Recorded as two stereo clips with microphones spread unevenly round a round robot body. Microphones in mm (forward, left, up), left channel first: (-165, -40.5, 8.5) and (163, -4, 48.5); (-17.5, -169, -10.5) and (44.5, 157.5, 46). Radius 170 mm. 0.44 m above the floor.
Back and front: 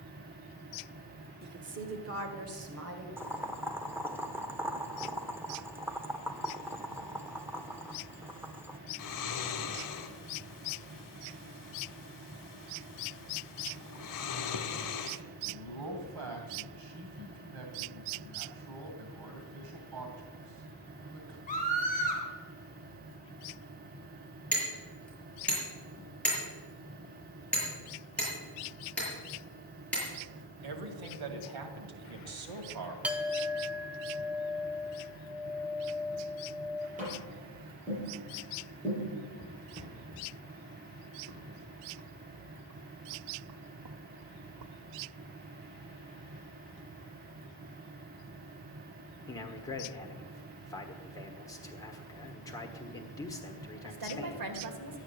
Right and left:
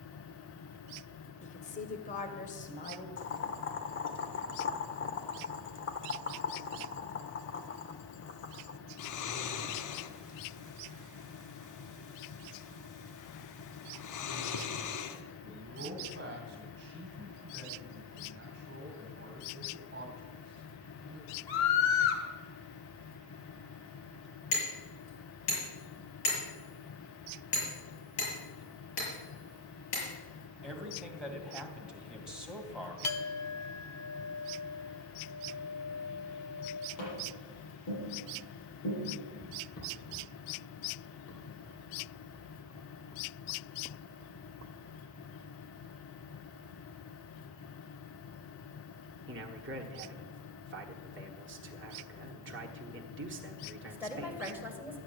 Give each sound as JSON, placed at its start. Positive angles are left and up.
{"t": 1.4, "sound": "a woman speaking", "azimuth_deg": -50, "distance_m": 1.2}
{"t": 3.2, "sound": "boiling", "azimuth_deg": -80, "distance_m": 1.1}
{"t": 9.0, "sound": "snoring", "azimuth_deg": -140, "distance_m": 1.2}
{"t": 15.4, "sound": "a man speaking", "azimuth_deg": 20, "distance_m": 2.0}
{"t": 21.5, "sound": "a scream", "azimuth_deg": -110, "distance_m": 4.5}
{"t": 24.5, "sound": "hammering", "azimuth_deg": -85, "distance_m": 6.5}
{"t": 30.6, "sound": "a man speaking", "azimuth_deg": -10, "distance_m": 2.5}
{"t": 33.0, "sound": "a clink", "azimuth_deg": -85, "distance_m": 0.9}
{"t": 37.0, "sound": "tapping", "azimuth_deg": -60, "distance_m": 8.0}
{"t": 39.4, "sound": "footsteps", "azimuth_deg": -50, "distance_m": 7.5}
{"t": 49.3, "sound": "a man speaking", "azimuth_deg": 125, "distance_m": 1.3}
{"t": 53.8, "sound": "a woman speaking", "azimuth_deg": -10, "distance_m": 2.5}